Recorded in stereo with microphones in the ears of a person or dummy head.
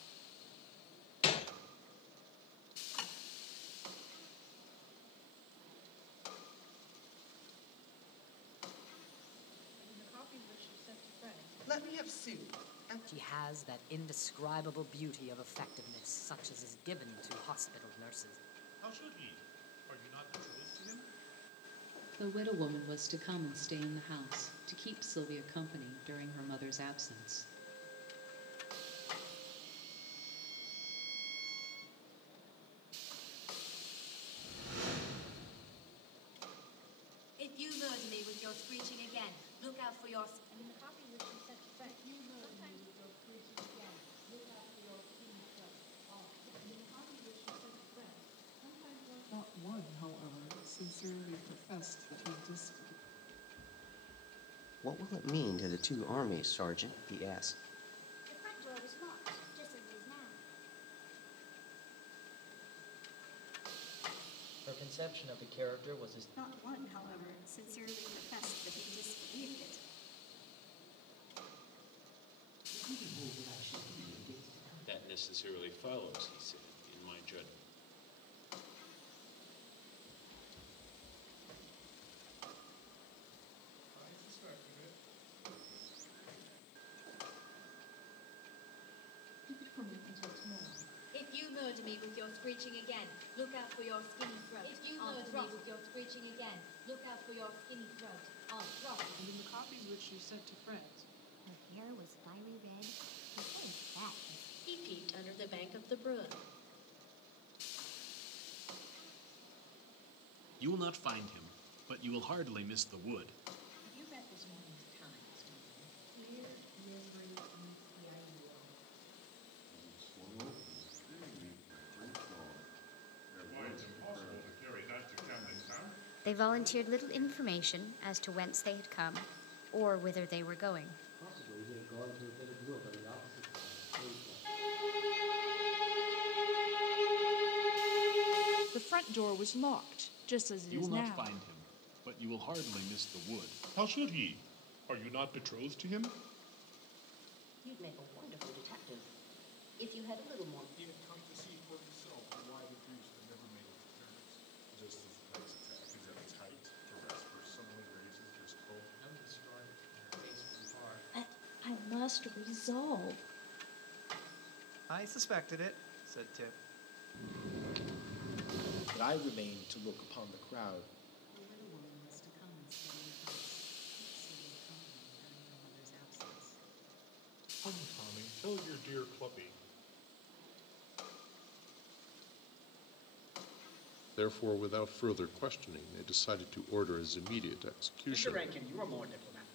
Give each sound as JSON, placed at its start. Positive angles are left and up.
{"t": 1.2, "sound": "a gunshot", "side_deg": 30, "distance_m": 0.8}
{"t": 3.0, "sound": "tapping", "side_deg": 5, "distance_m": 2.5}
{"t": 9.8, "sound": "a woman speaking", "side_deg": -10, "distance_m": 3.0}
{"t": 11.7, "sound": "a woman speaking", "side_deg": 60, "distance_m": 3.0}
{"t": 13.1, "sound": "a man speaking", "side_deg": 50, "distance_m": 0.6}
{"t": 18.8, "sound": "a man speaking", "side_deg": -80, "distance_m": 2.5}
{"t": 22.2, "sound": "a woman speaking", "side_deg": -45, "distance_m": 1.1}
{"t": 27.5, "sound": "a flute", "side_deg": -45, "distance_m": 6.5}
{"t": 29.6, "sound": "a violin", "side_deg": -70, "distance_m": 3.0}
{"t": 34.4, "sound": "a whoosh", "side_deg": -70, "distance_m": 5.5}
{"t": 37.4, "sound": "a woman speaking", "side_deg": 75, "distance_m": 3.5}
{"t": 40.5, "sound": "a woman speaking", "side_deg": -10, "distance_m": 2.5}
{"t": 41.8, "sound": "a woman speaking", "side_deg": -25, "distance_m": 5.5}
{"t": 46.6, "sound": "a woman speaking", "side_deg": -25, "distance_m": 9.5}
{"t": 49.3, "sound": "a woman speaking", "side_deg": 30, "distance_m": 7.0}
{"t": 53.0, "sound": "running footsteps", "side_deg": -35, "distance_m": 1.8}
{"t": 54.8, "sound": "a man speaking", "side_deg": 20, "distance_m": 0.7}
{"t": 58.3, "sound": "a woman speaking", "side_deg": 20, "distance_m": 3.0}
{"t": 64.7, "sound": "a man speaking", "side_deg": -25, "distance_m": 2.5}
{"t": 66.4, "sound": "a woman speaking", "side_deg": 45, "distance_m": 8.0}
{"t": 72.7, "sound": "a man speaking", "side_deg": -20, "distance_m": 8.0}
{"t": 74.9, "sound": "a man speaking", "side_deg": 55, "distance_m": 2.5}
{"t": 80.1, "sound": "running footsteps", "side_deg": -30, "distance_m": 1.8}
{"t": 84.0, "sound": "a man speaking", "side_deg": -60, "distance_m": 6.0}
{"t": 89.5, "sound": "a woman speaking", "side_deg": -20, "distance_m": 6.5}
{"t": 91.1, "sound": "a woman speaking", "side_deg": 55, "distance_m": 2.5}
{"t": 94.6, "sound": "a woman speaking", "side_deg": -25, "distance_m": 4.5}
{"t": 99.2, "sound": "a woman speaking", "side_deg": -80, "distance_m": 1.4}
{"t": 101.5, "sound": "a woman speaking", "side_deg": -80, "distance_m": 0.9}
{"t": 104.7, "sound": "a woman speaking", "side_deg": 60, "distance_m": 2.5}
{"t": 110.6, "sound": "a man speaking", "side_deg": -85, "distance_m": 0.7}
{"t": 113.8, "sound": "a woman speaking", "side_deg": -5, "distance_m": 6.0}
{"t": 116.1, "sound": "a woman speaking", "side_deg": -85, "distance_m": 4.0}
{"t": 119.7, "sound": "a man speaking", "side_deg": -15, "distance_m": 7.0}
{"t": 123.5, "sound": "a man speaking", "side_deg": -60, "distance_m": 6.5}
{"t": 126.2, "sound": "a woman speaking", "side_deg": 55, "distance_m": 0.6}
{"t": 131.2, "sound": "a man speaking", "side_deg": -20, "distance_m": 7.0}
{"t": 134.4, "sound": "a violin", "side_deg": 10, "distance_m": 2.5}
{"t": 138.7, "sound": "a woman speaking", "side_deg": 35, "distance_m": 0.5}
{"t": 140.7, "sound": "a man speaking", "side_deg": -20, "distance_m": 0.9}
{"t": 143.8, "sound": "a man speaking", "side_deg": -45, "distance_m": 1.2}
{"t": 147.6, "sound": "a woman speaking", "side_deg": -15, "distance_m": 2.5}
{"t": 150.8, "sound": "a man speaking", "side_deg": 35, "distance_m": 5.5}
{"t": 154.7, "sound": "a man speaking", "side_deg": 30, "distance_m": 6.5}
{"t": 159.0, "sound": "a man speaking", "side_deg": -85, "distance_m": 4.0}
{"t": 161.1, "sound": "a woman speaking", "side_deg": 45, "distance_m": 0.9}
{"t": 164.9, "sound": "a man speaking", "side_deg": -70, "distance_m": 0.7}
{"t": 167.1, "sound": "snoring", "side_deg": -60, "distance_m": 1.5}
{"t": 168.9, "sound": "a man speaking", "side_deg": 45, "distance_m": 1.2}
{"t": 171.3, "sound": "a woman speaking", "side_deg": 50, "distance_m": 8.0}
{"t": 177.6, "sound": "a man speaking", "side_deg": 35, "distance_m": 1.9}
{"t": 184.2, "sound": "a man speaking", "side_deg": 25, "distance_m": 0.6}
{"t": 188.1, "sound": "a man speaking", "side_deg": -5, "distance_m": 6.0}